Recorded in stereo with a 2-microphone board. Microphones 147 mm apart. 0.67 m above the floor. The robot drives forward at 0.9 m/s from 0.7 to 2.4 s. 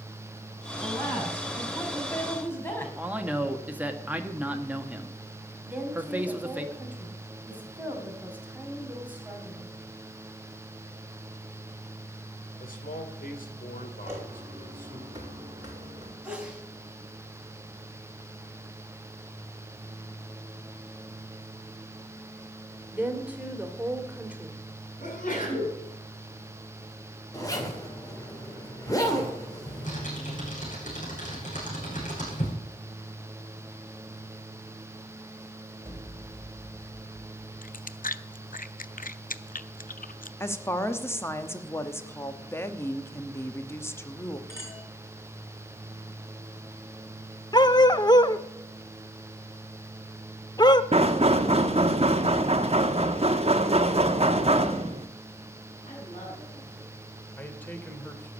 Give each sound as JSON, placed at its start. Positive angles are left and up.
{"t": 0.8, "sound": "a woman speaking", "side_deg": 15, "distance_m": 7.5}
{"t": 3.0, "sound": "a man speaking", "side_deg": -10, "distance_m": 1.3}
{"t": 5.7, "sound": "a woman speaking", "side_deg": -10, "distance_m": 3.5}
{"t": 12.6, "sound": "a man speaking", "side_deg": 70, "distance_m": 2.0}
{"t": 14.0, "sound": "footsteps", "side_deg": -15, "distance_m": 4.5}
{"t": 16.2, "sound": "a sneeze", "side_deg": -5, "distance_m": 4.5}
{"t": 22.9, "sound": "a woman speaking", "side_deg": -10, "distance_m": 2.0}
{"t": 25.0, "sound": "a sneeze", "side_deg": 65, "distance_m": 6.5}
{"t": 27.3, "sound": "a zipper", "side_deg": 25, "distance_m": 2.5}
{"t": 29.7, "sound": "typing on a keyboard", "side_deg": 60, "distance_m": 7.5}
{"t": 35.8, "sound": "an explosion", "side_deg": -20, "distance_m": 4.5}
{"t": 37.6, "sound": "chewing", "side_deg": 70, "distance_m": 0.5}
{"t": 40.4, "sound": "a woman speaking", "side_deg": 20, "distance_m": 1.0}
{"t": 44.5, "sound": "a clink", "side_deg": 20, "distance_m": 6.5}
{"t": 47.5, "sound": "a dog barking", "side_deg": 30, "distance_m": 0.6}
{"t": 50.9, "sound": "knocking", "side_deg": -45, "distance_m": 0.9}
{"t": 55.9, "sound": "a woman speaking", "side_deg": 50, "distance_m": 6.5}
{"t": 57.4, "sound": "a man speaking", "side_deg": 10, "distance_m": 2.0}